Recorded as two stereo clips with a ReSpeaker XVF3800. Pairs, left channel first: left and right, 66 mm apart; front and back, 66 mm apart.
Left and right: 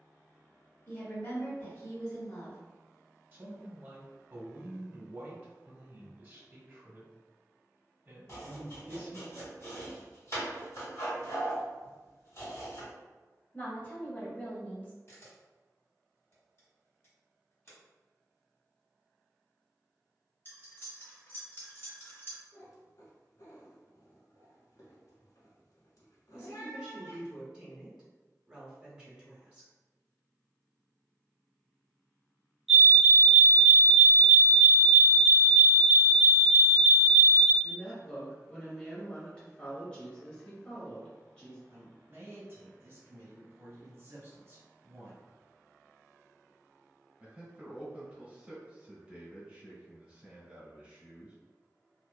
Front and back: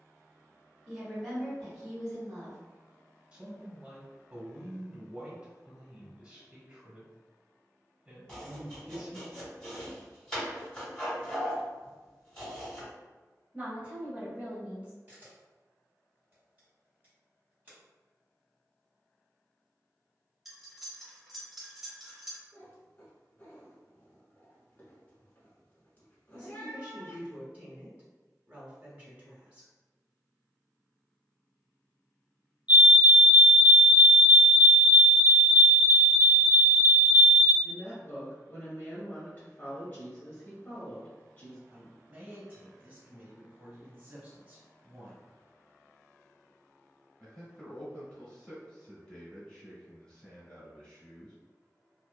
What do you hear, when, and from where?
0.9 s a woman speaking: 95° left, 1.7 m
3.3 s a man speaking: 130° right, 1.3 m
8.3 s chopping: 75° left, 1.7 m
13.5 s a woman speaking: 130° left, 1.3 m
15.1 s a camera shutter: 125° left, 1.3 m
20.4 s cutlery clinking: 95° left, 0.8 m
22.5 s a cat meowing: 65° left, 0.9 m
26.3 s a woman speaking: 150° right, 0.9 m
32.7 s a fire alarm: 165° right, 1.9 m
37.6 s a woman speaking: 25° left, 1.0 m
41.7 s a man speaking: 125° right, 1.2 m
47.2 s a man speaking: 55° right, 1.1 m